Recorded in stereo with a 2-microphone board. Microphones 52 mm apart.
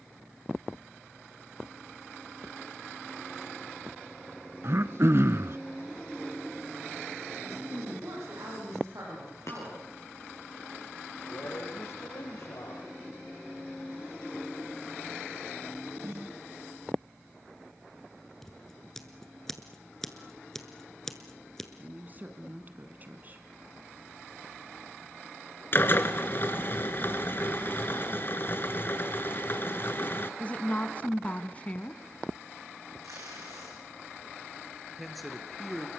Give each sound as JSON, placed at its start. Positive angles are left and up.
{"t": 4.6, "sound": "throat clearing", "side_deg": -60, "distance_m": 0.6}
{"t": 7.5, "sound": "a woman speaking", "side_deg": -70, "distance_m": 9.5}
{"t": 9.5, "sound": "breaking glass", "side_deg": 65, "distance_m": 6.5}
{"t": 11.3, "sound": "a man speaking", "side_deg": 60, "distance_m": 5.0}
{"t": 16.0, "sound": "a snare drum", "side_deg": -75, "distance_m": 7.5}
{"t": 18.4, "sound": "scissors", "side_deg": 10, "distance_m": 1.4}
{"t": 21.8, "sound": "a woman speaking", "side_deg": -35, "distance_m": 1.8}
{"t": 25.7, "sound": "a drill", "side_deg": 45, "distance_m": 1.4}
{"t": 30.4, "sound": "a woman speaking", "side_deg": 30, "distance_m": 1.1}
{"t": 33.0, "sound": "tape being pulled", "side_deg": -80, "distance_m": 4.5}
{"t": 35.0, "sound": "a man speaking", "side_deg": 0, "distance_m": 2.5}